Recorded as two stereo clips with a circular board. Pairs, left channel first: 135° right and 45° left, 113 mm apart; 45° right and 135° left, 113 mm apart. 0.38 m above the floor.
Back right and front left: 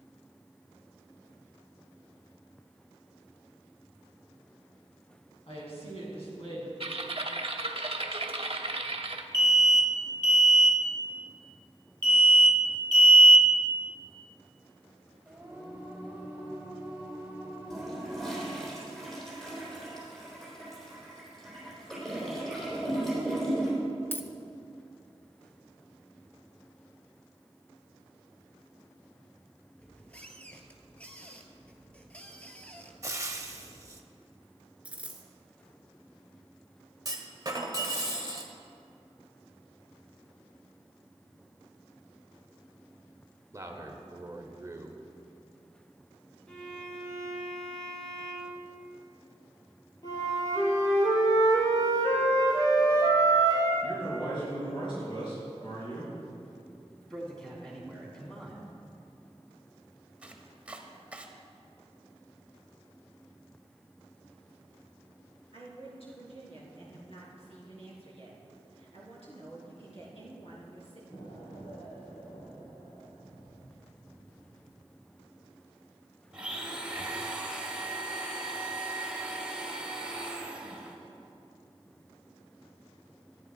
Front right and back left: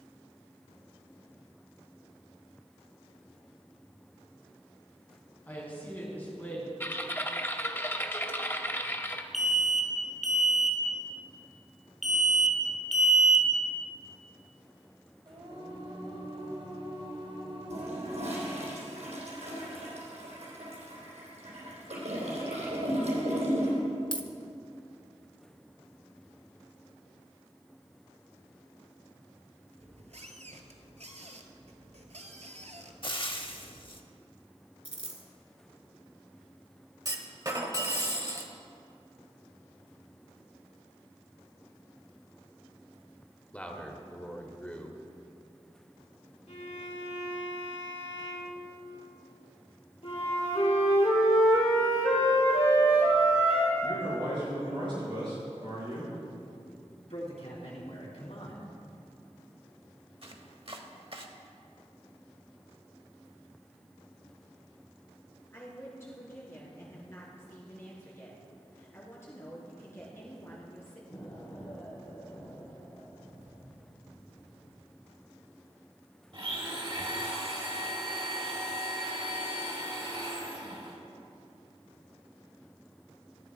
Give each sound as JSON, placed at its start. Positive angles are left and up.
{"t": 5.5, "sound": "a woman speaking", "azimuth_deg": -115, "distance_m": 4.0}
{"t": 6.8, "sound": "typing on a keyboard", "azimuth_deg": 25, "distance_m": 0.7}
{"t": 9.3, "sound": "an alarm", "azimuth_deg": 45, "distance_m": 1.0}
{"t": 15.2, "sound": "singing", "azimuth_deg": 120, "distance_m": 2.0}
{"t": 17.7, "sound": "a toilet flushing", "azimuth_deg": 140, "distance_m": 4.0}
{"t": 24.1, "sound": "a dropped coin", "azimuth_deg": -70, "distance_m": 0.6}
{"t": 29.8, "sound": "a squeak", "azimuth_deg": 145, "distance_m": 1.2}
{"t": 33.0, "sound": "frying", "azimuth_deg": -10, "distance_m": 0.8}
{"t": 34.9, "sound": "a dropped coin", "azimuth_deg": 120, "distance_m": 1.5}
{"t": 37.0, "sound": "a clunk", "azimuth_deg": 90, "distance_m": 1.1}
{"t": 43.5, "sound": "a man speaking", "azimuth_deg": 20, "distance_m": 1.1}
{"t": 46.5, "sound": "a violin", "azimuth_deg": -55, "distance_m": 2.5}
{"t": 50.0, "sound": "a flute", "azimuth_deg": -80, "distance_m": 2.5}
{"t": 53.8, "sound": "a man speaking", "azimuth_deg": 180, "distance_m": 4.5}
{"t": 57.1, "sound": "a man speaking", "azimuth_deg": -55, "distance_m": 3.0}
{"t": 60.2, "sound": "chopping", "azimuth_deg": 120, "distance_m": 1.0}
{"t": 65.5, "sound": "a woman speaking", "azimuth_deg": -110, "distance_m": 4.5}
{"t": 71.1, "sound": "an explosion", "azimuth_deg": -110, "distance_m": 4.5}
{"t": 76.3, "sound": "a blender", "azimuth_deg": 125, "distance_m": 1.6}